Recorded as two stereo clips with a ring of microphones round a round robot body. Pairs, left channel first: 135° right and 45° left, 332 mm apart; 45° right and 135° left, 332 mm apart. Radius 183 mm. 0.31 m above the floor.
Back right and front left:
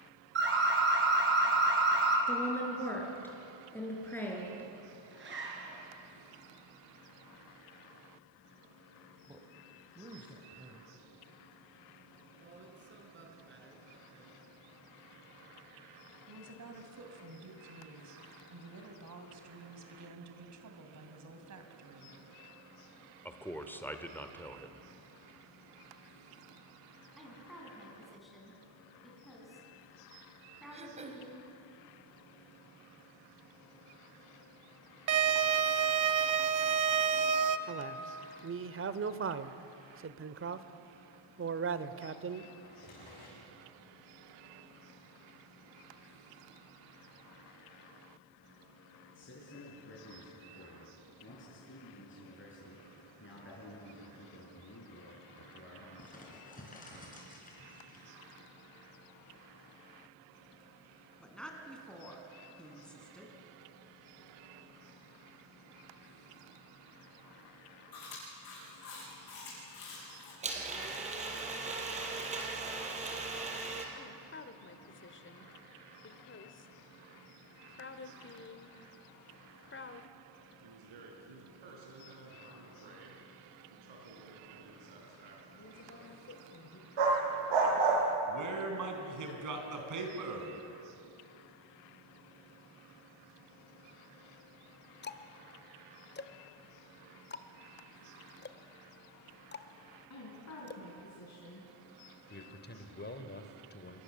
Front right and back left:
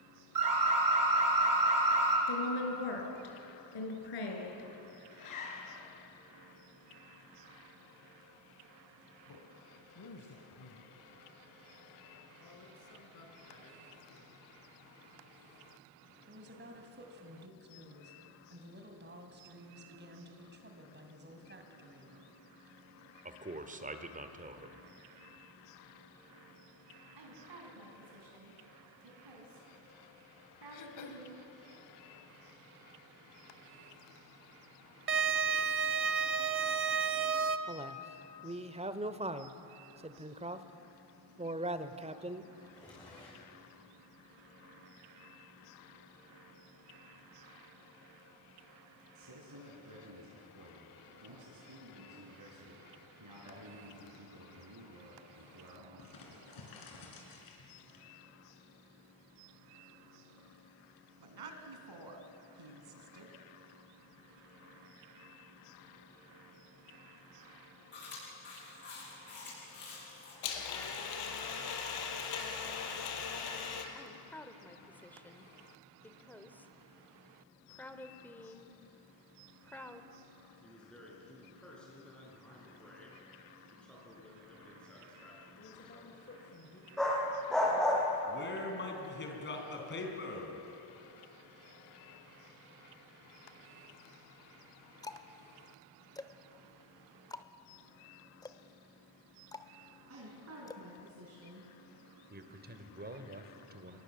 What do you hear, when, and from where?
0.3 s an alarm: 100° left, 5 m
2.3 s a woman speaking: 50° right, 5 m
5.1 s a zipper: 10° right, 5 m
9.3 s a man speaking: 30° right, 1.9 m
12.4 s a man speaking: 10° right, 4.5 m
16.3 s a woman speaking: 80° left, 3 m
23.2 s a man speaking: 150° left, 1.5 m
27.2 s a woman speaking: 135° left, 4 m
30.7 s throat clearing: 25° right, 2 m
35.1 s a violin: 80° left, 0.9 m
37.7 s a man speaking: 70° left, 1.1 m
42.6 s a drawer: 125° right, 7 m
49.1 s a man speaking: 170° left, 5 m
56.0 s crumpling: 70° right, 4.5 m
61.2 s a woman speaking: 135° left, 3 m
67.9 s chewing: 105° right, 9.5 m
70.4 s a blender: 25° right, 3 m
74.0 s a woman speaking: 125° right, 1.6 m
80.6 s a man speaking: 40° left, 4.5 m
85.6 s a woman speaking: 95° right, 2 m
87.0 s a dog barking: 45° left, 5.5 m
88.3 s a man speaking: 10° left, 4.5 m
95.0 s ticking: 115° right, 1.1 m
100.1 s a woman speaking: straight behind, 4 m
102.3 s a man speaking: straight behind, 1.9 m